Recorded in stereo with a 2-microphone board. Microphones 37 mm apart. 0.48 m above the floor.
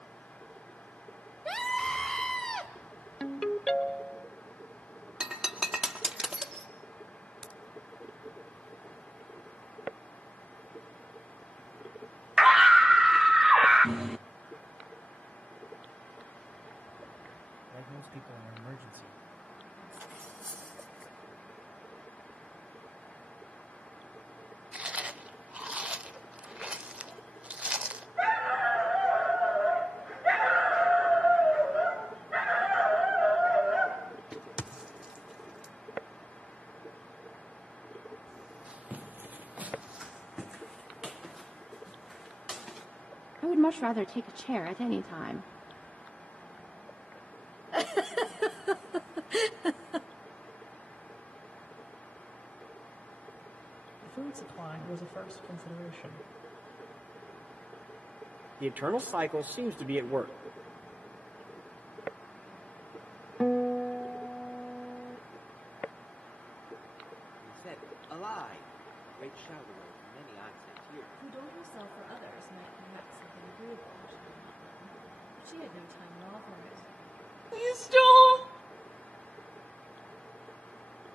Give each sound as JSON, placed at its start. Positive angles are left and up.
{"t": 1.4, "sound": "a scream", "side_deg": 5, "distance_m": 1.9}
{"t": 3.2, "sound": "a ringtone", "side_deg": 10, "distance_m": 1.3}
{"t": 5.2, "sound": "breaking glass", "side_deg": -25, "distance_m": 2.0}
{"t": 7.4, "sound": "a crack", "side_deg": 30, "distance_m": 0.6}
{"t": 12.4, "sound": "a scream", "side_deg": -15, "distance_m": 0.9}
{"t": 17.7, "sound": "a man speaking", "side_deg": -60, "distance_m": 2.5}
{"t": 19.9, "sound": "cutlery clinking", "side_deg": -65, "distance_m": 7.5}
{"t": 24.7, "sound": "chewing", "side_deg": -35, "distance_m": 0.5}
{"t": 28.2, "sound": "a dog barking", "side_deg": -15, "distance_m": 3.5}
{"t": 34.3, "sound": "a crack", "side_deg": -25, "distance_m": 1.3}
{"t": 38.3, "sound": "footsteps", "side_deg": -20, "distance_m": 1.4}
{"t": 43.4, "sound": "a woman speaking", "side_deg": 15, "distance_m": 0.7}
{"t": 47.7, "sound": "a giggle", "side_deg": -10, "distance_m": 0.5}
{"t": 54.0, "sound": "a woman speaking", "side_deg": 20, "distance_m": 3.0}
{"t": 58.6, "sound": "a man speaking", "side_deg": -45, "distance_m": 1.0}
{"t": 63.4, "sound": "a guitar", "side_deg": 10, "distance_m": 0.9}
{"t": 67.4, "sound": "a man speaking", "side_deg": 35, "distance_m": 1.3}
{"t": 71.2, "sound": "a woman speaking", "side_deg": -65, "distance_m": 6.5}
{"t": 77.5, "sound": "crying", "side_deg": -10, "distance_m": 0.6}